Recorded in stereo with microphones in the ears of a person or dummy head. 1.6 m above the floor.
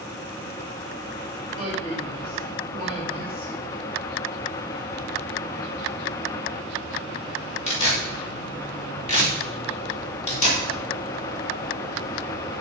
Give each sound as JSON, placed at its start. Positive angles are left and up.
{"t": 1.5, "sound": "a man speaking", "side_deg": 30, "distance_m": 3.0}
{"t": 7.7, "sound": "tearing paper", "side_deg": 40, "distance_m": 4.0}